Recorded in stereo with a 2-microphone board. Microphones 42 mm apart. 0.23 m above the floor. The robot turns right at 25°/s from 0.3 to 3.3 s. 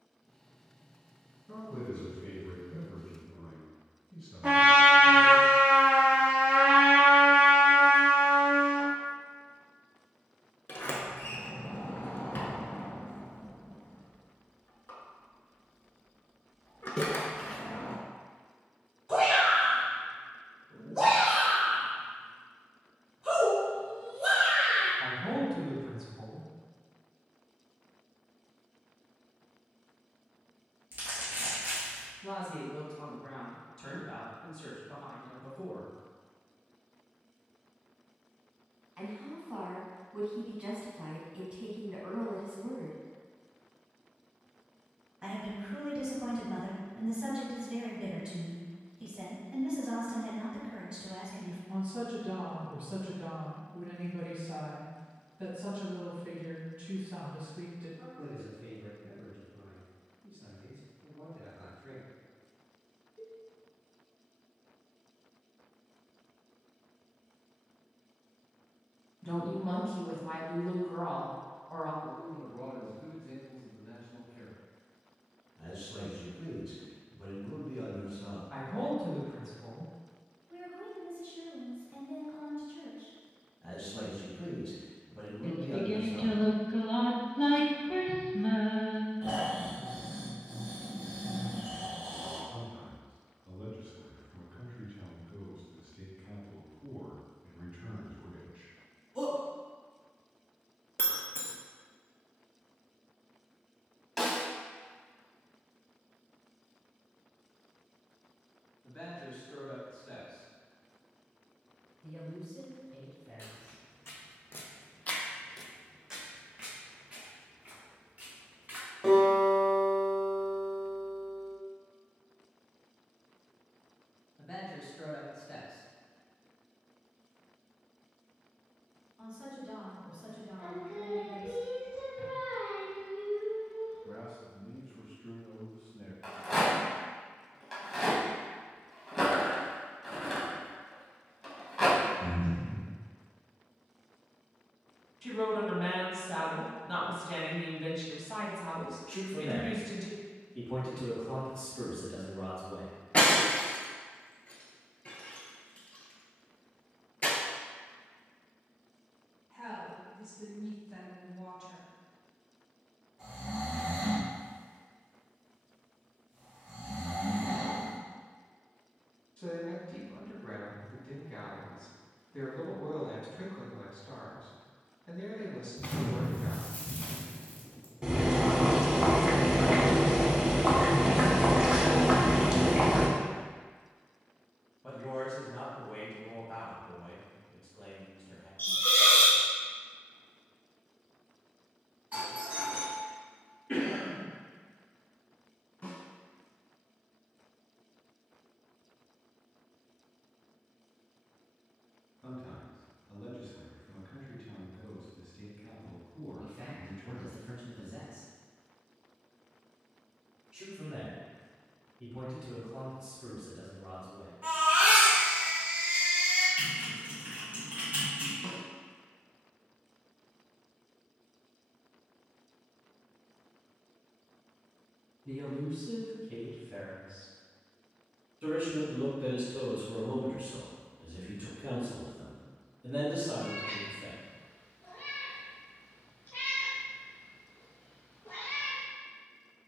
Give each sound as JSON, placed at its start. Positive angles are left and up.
{"t": 1.5, "sound": "a man speaking", "azimuth_deg": 135, "distance_m": 1.6}
{"t": 4.4, "sound": "a trumpet", "side_deg": -25, "distance_m": 1.1}
{"t": 10.7, "sound": "a sliding door", "side_deg": 65, "distance_m": 0.6}
{"t": 17.0, "sound": "a splash", "side_deg": 20, "distance_m": 0.8}
{"t": 19.1, "sound": "a shout", "side_deg": -20, "distance_m": 1.4}
{"t": 25.0, "sound": "a man speaking", "side_deg": -10, "distance_m": 0.9}
{"t": 30.9, "sound": "crumpling", "side_deg": -50, "distance_m": 1.4}
{"t": 32.2, "sound": "a woman speaking", "side_deg": 20, "distance_m": 1.0}
{"t": 39.0, "sound": "a woman speaking", "side_deg": -25, "distance_m": 1.2}
{"t": 45.2, "sound": "a woman speaking", "side_deg": -20, "distance_m": 1.2}
{"t": 51.7, "sound": "a woman speaking", "side_deg": -40, "distance_m": 1.9}
{"t": 58.0, "sound": "a man speaking", "side_deg": -50, "distance_m": 2.0}
{"t": 63.2, "sound": "a cowbell", "side_deg": 30, "distance_m": 1.2}
{"t": 69.2, "sound": "a woman speaking", "side_deg": 20, "distance_m": 1.1}
{"t": 72.0, "sound": "a man speaking", "side_deg": 30, "distance_m": 1.8}
{"t": 75.6, "sound": "a man speaking", "side_deg": -5, "distance_m": 1.5}
{"t": 78.5, "sound": "a man speaking", "side_deg": -10, "distance_m": 1.1}
{"t": 80.5, "sound": "a woman speaking", "side_deg": -55, "distance_m": 1.7}
{"t": 83.6, "sound": "a man speaking", "side_deg": 20, "distance_m": 1.0}
{"t": 85.4, "sound": "singing", "side_deg": 25, "distance_m": 0.6}
{"t": 89.2, "sound": "snoring", "side_deg": -15, "distance_m": 1.5}
{"t": 92.5, "sound": "a man speaking", "side_deg": -35, "distance_m": 1.3}
{"t": 99.2, "sound": "a shout", "side_deg": -20, "distance_m": 0.9}
{"t": 101.0, "sound": "breaking glass", "side_deg": 70, "distance_m": 0.5}
{"t": 104.2, "sound": "a snare drum", "side_deg": 5, "distance_m": 0.8}
{"t": 108.8, "sound": "a man speaking", "side_deg": 30, "distance_m": 1.5}
{"t": 112.0, "sound": "a woman speaking", "side_deg": -15, "distance_m": 1.2}
{"t": 113.4, "sound": "footsteps", "side_deg": 80, "distance_m": 1.2}
{"t": 119.0, "sound": "a guitar", "side_deg": -10, "distance_m": 1.0}
{"t": 124.4, "sound": "a man speaking", "side_deg": 20, "distance_m": 0.9}
{"t": 129.2, "sound": "a woman speaking", "side_deg": -30, "distance_m": 1.7}
{"t": 130.6, "sound": "singing", "side_deg": -35, "distance_m": 0.9}
{"t": 134.0, "sound": "a man speaking", "side_deg": 5, "distance_m": 1.4}
{"t": 136.2, "sound": "a rattle", "side_deg": 5, "distance_m": 1.0}
{"t": 142.2, "sound": "breathing", "side_deg": -45, "distance_m": 1.4}
{"t": 145.2, "sound": "a woman speaking", "side_deg": 5, "distance_m": 0.9}
{"t": 149.1, "sound": "a man speaking", "side_deg": 25, "distance_m": 1.3}
{"t": 153.1, "sound": "breaking glass", "side_deg": 35, "distance_m": 0.7}
{"t": 159.5, "sound": "a woman speaking", "side_deg": -15, "distance_m": 1.0}
{"t": 163.2, "sound": "snoring", "side_deg": -15, "distance_m": 1.5}
{"t": 169.4, "sound": "a man speaking", "side_deg": 25, "distance_m": 1.3}
{"t": 175.8, "sound": "an explosion", "side_deg": 40, "distance_m": 0.6}
{"t": 178.0, "sound": "boiling", "side_deg": -20, "distance_m": 0.6}
{"t": 184.8, "sound": "a man speaking", "side_deg": 15, "distance_m": 1.0}
{"t": 188.6, "sound": "a hiss", "side_deg": 55, "distance_m": 0.6}
{"t": 192.1, "sound": "a doorbell", "side_deg": -40, "distance_m": 1.9}
{"t": 193.7, "sound": "a cough", "side_deg": 25, "distance_m": 1.5}
{"t": 195.8, "sound": "a snare drum", "side_deg": 45, "distance_m": 1.7}
{"t": 202.2, "sound": "a man speaking", "side_deg": 15, "distance_m": 1.3}
{"t": 206.4, "sound": "a man speaking", "side_deg": -25, "distance_m": 1.7}
{"t": 210.5, "sound": "a man speaking", "side_deg": -20, "distance_m": 1.0}
{"t": 214.4, "sound": "a baby crying", "side_deg": -50, "distance_m": 1.8}
{"t": 216.6, "sound": "typing on a keyboard", "side_deg": -35, "distance_m": 1.8}
{"t": 218.4, "sound": "a snare drum", "side_deg": -20, "distance_m": 0.5}
{"t": 225.2, "sound": "a woman speaking", "side_deg": -30, "distance_m": 1.4}
{"t": 228.4, "sound": "a man speaking", "side_deg": -40, "distance_m": 1.9}
{"t": 233.4, "sound": "a cat meowing", "side_deg": 55, "distance_m": 1.0}